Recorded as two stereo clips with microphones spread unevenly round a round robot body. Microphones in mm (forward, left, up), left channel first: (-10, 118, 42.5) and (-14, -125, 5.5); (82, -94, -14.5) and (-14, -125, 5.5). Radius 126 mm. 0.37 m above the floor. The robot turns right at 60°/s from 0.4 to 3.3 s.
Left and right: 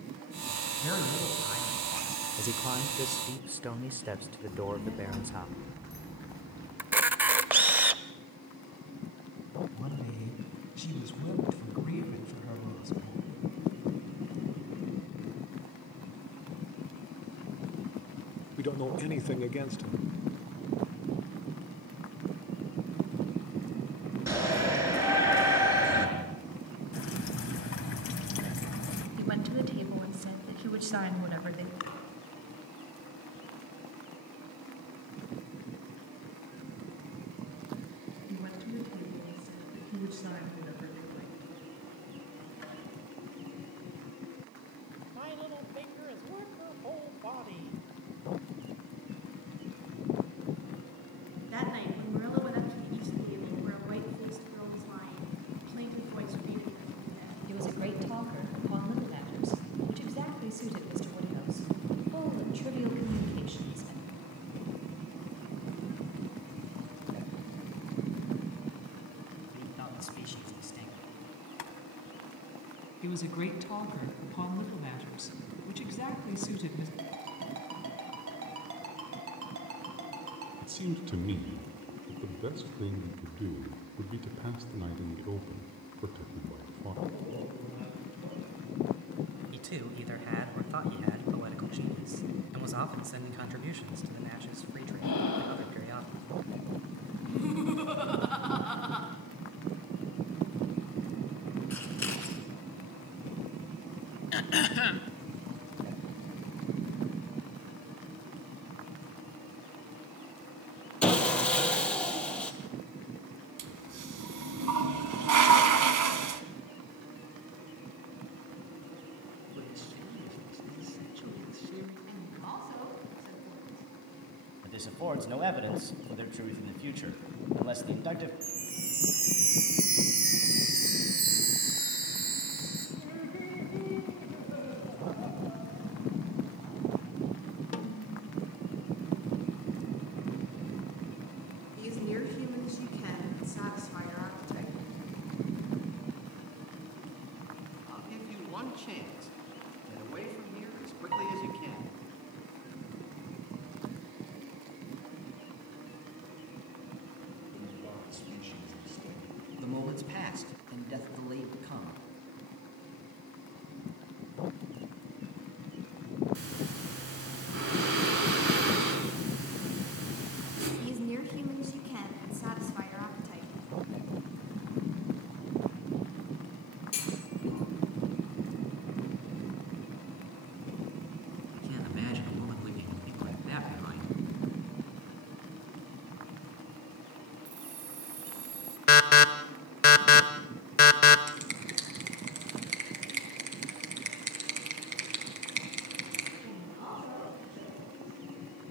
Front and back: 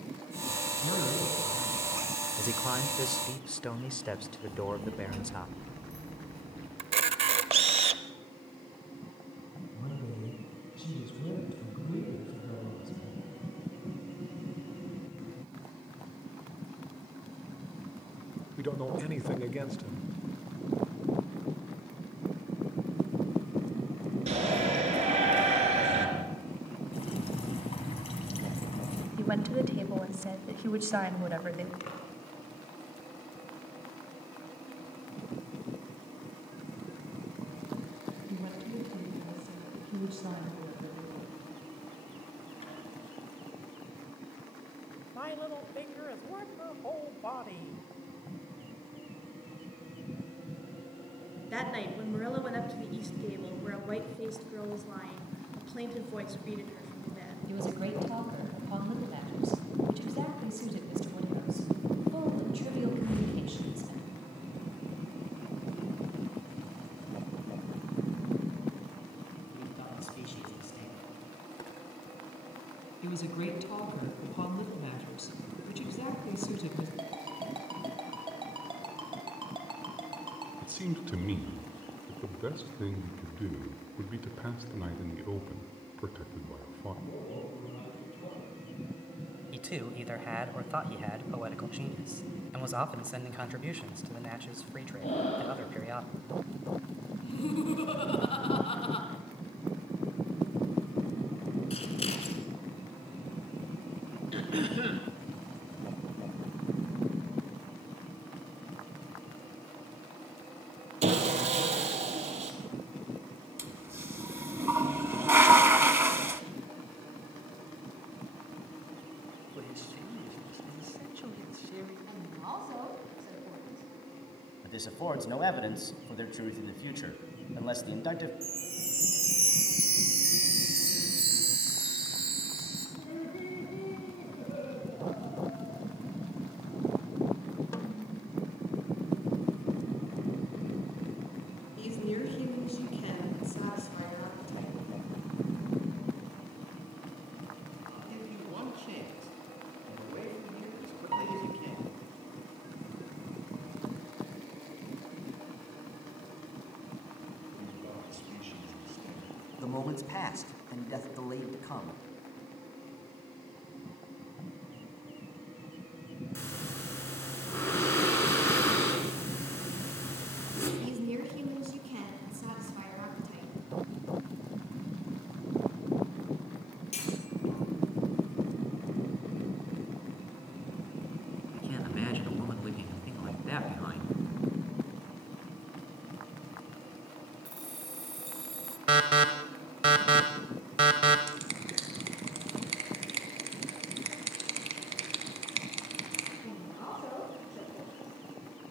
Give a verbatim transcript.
As he climbed the steep, stony steps to the door of the Baron's house. One day, she was whipped for grieving for her husband. We don't know anything against him. He went to the table and said that he would sign whatever they did. My little finger is worth her whole body. That night, when Marilla went up to the east gable, where a white-faced girl was lying, a plaintive voice greeted her from the bed. He was a great talker upon living matters, which exactly suited Mister Woodhouse, full of trivial communications and He was a great talker upon little matters, which exactly suited him. It seemed to me that the best thing we could do would be to pass the night in the open, protected by a fire. He too either had or thought he had poetical genius, and was often sending contributions to the Natchez Free Trade and other periodicals. This affords no evidence for their truth in the future, unless the inductive... These near humans you can satisfy your appetite. I'll give you one chance. Get away from here as quickly as you can. The moment's passed, and death delayed to come. Be as near human as you can and satisfy your appetite. I can't imagine a woman leaving a thing like that behind.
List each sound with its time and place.
0.8 s a man speaking: 5° left, 3 m; by 2.3 s 90° left, 3 m
2.4 s a man speaking: 90° right, 0.8 m; by 5.5 s 30° right, 0.8 m
4.5 s a child speaking: 165° right, 3.5 m
6.8 s a camera shutter: 165° right, 0.7 m
9.7 s a woman speaking: 70° left, 2.5 m
18.6 s a man speaking: 75° left, 0.8 m
24.3 s a shout: 170° right, 5.5 m
26.9 s dripping: 50° left, 1.9 m
29.2 s a woman speaking: 95° right, 2.5 m
31.8 s a splash: 45° left, 4.5 m
38.3 s a woman speaking: 135° right, 3.5 m
42.6 s tapping: 10° left, 5.5 m
45.1 s a woman speaking: 40° right, 1.6 m
51.5 s a woman speaking: 70° right, 5.5 m
57.5 s a woman speaking: 145° right, 3 m
63.0 s a thud: 55° right, 6.5 m
69.5 s a man speaking: 45° left, 3.5 m
71.6 s boiling: 85° left, 2 m
73.0 s a woman speaking: 25° left, 3.5 m
77.0 s a ringtone: 125° right, 5 m
80.6 s a man speaking: 80° right, 1.5 m
87.0 s a man speaking: straight ahead, 9.5 m
89.5 s a man speaking: 80° right, 1.7 m
95.0 s breathing: 65° left, 3 m
97.2 s laughter: straight ahead, 4.5 m
101.7 s scissors: 5° left, 3 m
104.3 s throat clearing: 130° left, 0.7 m
111.0 s sawing: 175° left, 2 m
113.6 s a toilet flushing: 95° right, 1.9 m
119.5 s a man speaking: 90° right, 2.5 m
122.1 s a woman speaking: 115° right, 3.5 m
124.6 s a man speaking: 25° right, 2 m
128.4 s a chime: 140° right, 4 m
133.0 s laughter: 10° left, 3 m
137.7 s a snare drum: 40° left, 1.3 m
141.8 s a woman speaking: 10° left, 5 m
147.9 s a man speaking: 175° right, 4 m
151.1 s a piano: 150° right, 3.5 m
157.5 s a man speaking: 160° right, 6.5 m
159.6 s a man speaking: 40° right, 3 m
166.3 s breathing: 45° right, 6 m
170.8 s a woman speaking: 170° right, 4.5 m
176.9 s a clunk: 20° left, 5 m
181.6 s a man speaking: 55° right, 4 m
187.4 s keys jangling: 70° right, 2.5 m
188.9 s an alarm: 145° left, 1.1 m
191.3 s a finger snap: 150° right, 3.5 m
196.4 s a woman speaking: 40° right, 5 m